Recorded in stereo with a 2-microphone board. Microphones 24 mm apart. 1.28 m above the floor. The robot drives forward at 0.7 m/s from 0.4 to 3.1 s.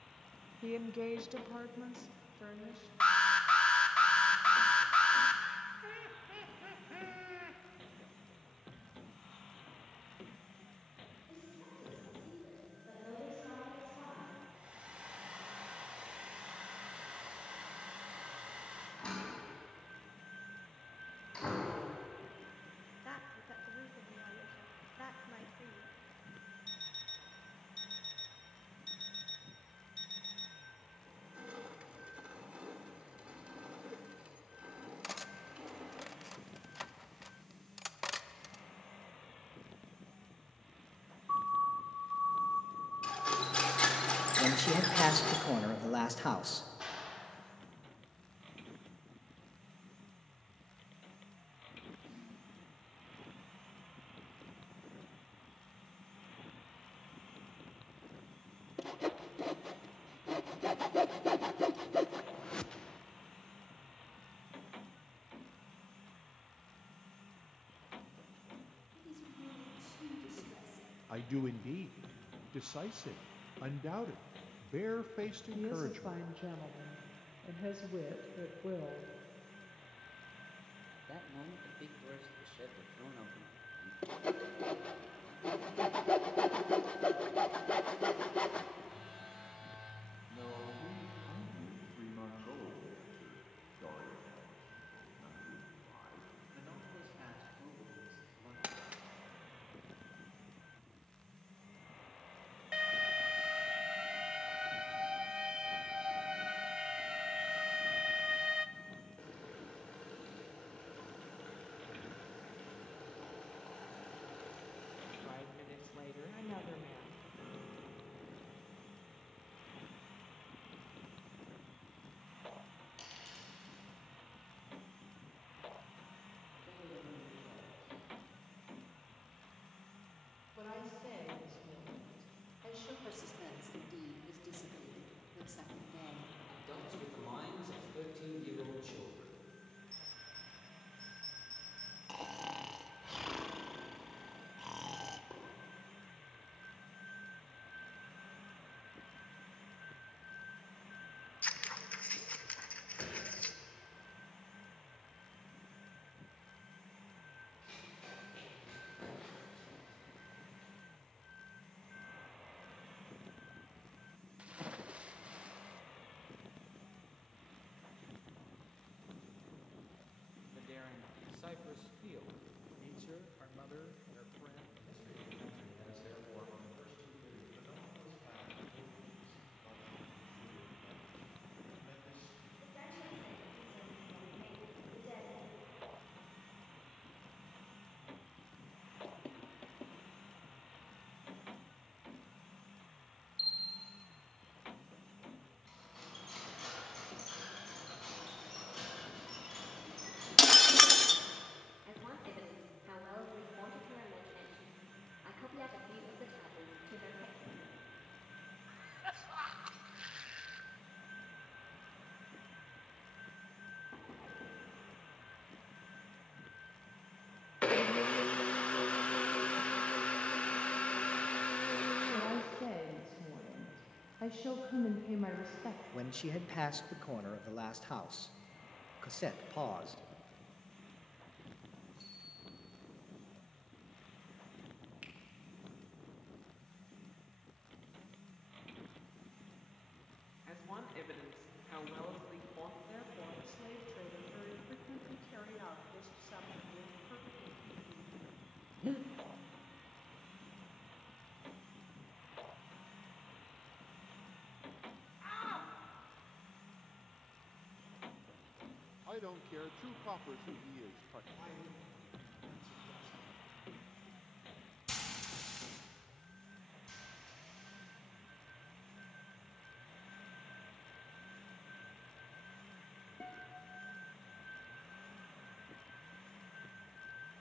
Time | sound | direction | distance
0.6 | a woman speaking | 50° right (ahead or behind) | 0.6 m
3.0 | an alarm | 50° left (ahead or behind) | 1.7 m
5.8 | laughter | 60° right (ahead or behind) | 1.9 m
11.3 | a woman speaking | 45° left (ahead or behind) | 7 m
14.5 | a hair dryer | 55° right (ahead or behind) | 4 m
19.0 | a door slam | 45° left (ahead or behind) | 7 m
23.1 | a woman speaking | 35° left (ahead or behind) | 1.7 m
26.7 | an alarm clock | 30° left (ahead or behind) | 0.8 m
31.1 | crushing | 60° right (ahead or behind) | 1.8 m
35.0 | cutlery clinking | 5° right (ahead or behind) | 0.6 m
41.3 | a siren | 20° right (ahead or behind) | 2.5 m
43.0 | cutlery clinking | 50° left (ahead or behind) | 2 m
44.4 | a man speaking | centre (ahead or behind) | 1.2 m
46.8 | a clap | 25° right (ahead or behind) | 3.5 m
52.1 | a snare drum | 30° right (ahead or behind) | 4 m
58.8 | sawing | 10° right (ahead or behind) | 0.5 m
62.3 | a whoosh | 30° left (ahead or behind) | 0.6 m
69.0 | a woman speaking | centre (ahead or behind) | 4.5 m
71.1 | a man speaking | 35° right (ahead or behind) | 0.6 m
75.5 | a woman speaking | 50° right (ahead or behind) | 1.1 m
80.9 | a man speaking | 40° right (ahead or behind) | 1.3 m
84.0 | sawing | 55° left (ahead or behind) | 0.9 m
88.8 | a phone buzzing | 10° right (ahead or behind) | 8.5 m
90.3 | a man speaking | 80° left | 2.5 m
96.5 | a man speaking | 85° right | 3.5 m
98.6 | crumpling | 75° right (ahead or behind) | 1.2 m
102.7 | an alarm | 35° right (ahead or behind) | 0.7 m
109.2 | boiling | 60° left (ahead or behind) | 5.5 m
115.2 | a woman speaking | 60° left (ahead or behind) | 1.8 m
117.4 | a piano | 45° left (ahead or behind) | 3.5 m
123.0 | a dropped coin | 10° left (ahead or behind) | 6 m
126.6 | a man speaking | 55° left (ahead or behind) | 3.5 m
130.6 | a woman speaking | 30° left (ahead or behind) | 4 m
133.0 | a woman speaking | 10° left (ahead or behind) | 3 m
136.5 | a man speaking | 20° left (ahead or behind) | 5 m
139.9 | a bell | 40° left (ahead or behind) | 8.5 m
142.1 | snoring | 10° right (ahead or behind) | 0.9 m
145.3 | a pop | 70° left (ahead or behind) | 3.5 m
151.4 | scissors | 85° left | 0.7 m
153.0 | a thud | 75° left (ahead or behind) | 4.5 m
157.6 | running footsteps | 45° left (ahead or behind) | 10 m
164.4 | a splash | 55° right (ahead or behind) | 0.6 m
170.5 | a man speaking | 35° right (ahead or behind) | 1.6 m
172.8 | a man speaking | 50° left (ahead or behind) | 1.0 m
174.8 | a man speaking | 40° left (ahead or behind) | 5.5 m
177.5 | a man speaking | 85° left | 5.5 m
182.6 | a woman speaking | 80° left | 8 m
189.0 | knocking | 50° left (ahead or behind) | 0.9 m
193.4 | a bell | 10° right (ahead or behind) | 1.1 m
195.7 | cutlery clinking | 15° left (ahead or behind) | 6 m
200.4 | breaking glass | 10° left (ahead or behind) | 0.8 m
201.8 | a woman speaking | 70° right (ahead or behind) | 3 m
207.4 | a whoosh | 15° left (ahead or behind) | 4.5 m
208.7 | a cough | 45° right (ahead or behind) | 1.0 m
213.9 | knocking | 5° right (ahead or behind) | 3 m
217.6 | a blender | 60° left (ahead or behind) | 0.7 m
222.1 | a woman speaking | 35° left (ahead or behind) | 1.5 m
225.9 | a man speaking | 35° left (ahead or behind) | 0.8 m
231.9 | a bicycle bell | 5° right (ahead or behind) | 10 m
235.0 | a finger snap | 85° right | 1.7 m
240.4 | a woman speaking | 20° left (ahead or behind) | 2.5 m
242.8 | a woman speaking | 50° left (ahead or behind) | 2.5 m
248.8 | breathing | 65° right (ahead or behind) | 1.2 m
255.2 | a shout | 30° left (ahead or behind) | 1.8 m
259.1 | a man speaking | 45° right (ahead or behind) | 0.6 m
261.3 | a man speaking | 35° left (ahead or behind) | 4.5 m
264.9 | frying | 15° left (ahead or behind) | 2.5 m
266.9 | frying | 25° left (ahead or behind) | 5 m
273.2 | a guitar | 80° left | 2 m